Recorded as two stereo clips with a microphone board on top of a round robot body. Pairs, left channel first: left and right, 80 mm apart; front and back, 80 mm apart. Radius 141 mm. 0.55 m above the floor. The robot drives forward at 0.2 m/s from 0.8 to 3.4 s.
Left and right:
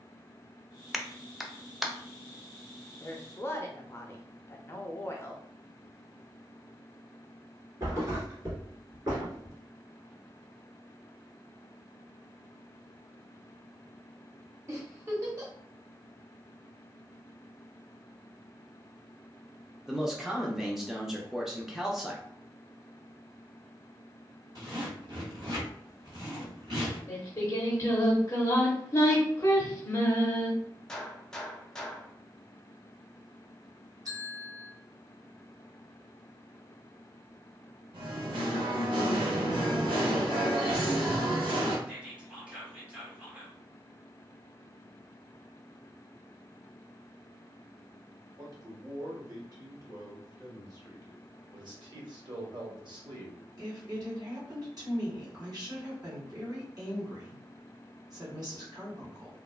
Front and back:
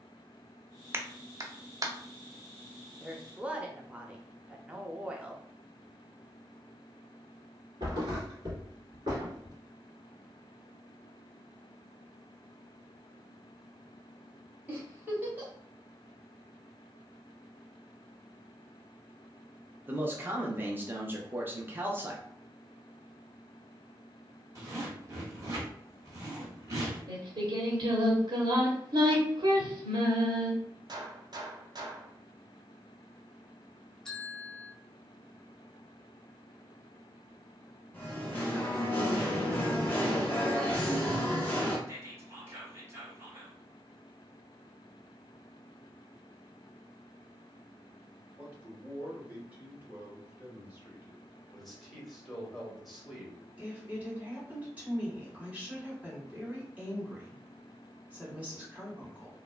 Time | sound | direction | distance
0.9 | a clap | 175° right | 0.5 m
3.0 | a woman speaking | 105° left | 0.6 m
7.8 | a thud | 145° right | 1.2 m
14.7 | a giggle | 120° right | 1.4 m
19.9 | a man speaking | 170° right | 0.7 m
24.6 | a zipper | 130° right | 1.0 m
27.1 | singing | 150° left | 0.7 m
30.9 | a gunshot | 170° left | 0.6 m
34.0 | a bell | 80° right | 1.0 m
37.9 | singing | 70° right | 0.5 m
41.9 | whispering | 155° right | 1.4 m
48.4 | a man speaking | 115° right | 1.8 m
51.5 | a man speaking | 90° right | 1.3 m
53.6 | a woman speaking | 115° right | 1.9 m